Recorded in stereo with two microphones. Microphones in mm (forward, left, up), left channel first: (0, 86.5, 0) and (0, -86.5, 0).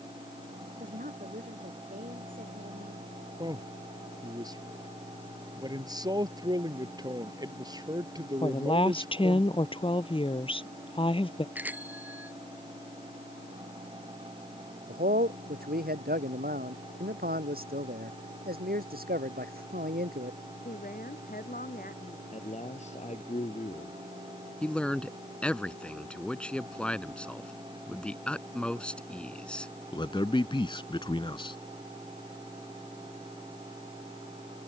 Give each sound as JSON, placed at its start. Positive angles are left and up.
{"t": 0.8, "sound": "a woman speaking", "side_deg": -55}
{"t": 3.4, "sound": "a man speaking", "side_deg": -25}
{"t": 8.4, "sound": "a woman speaking", "side_deg": 35}
{"t": 11.6, "sound": "a bicycle bell", "side_deg": -10}
{"t": 14.9, "sound": "a man speaking", "side_deg": -70}
{"t": 20.6, "sound": "a woman speaking", "side_deg": 65}
{"t": 22.3, "sound": "a man speaking", "side_deg": 45}
{"t": 24.6, "sound": "a man speaking", "side_deg": 5}
{"t": 29.9, "sound": "a man speaking", "side_deg": 30}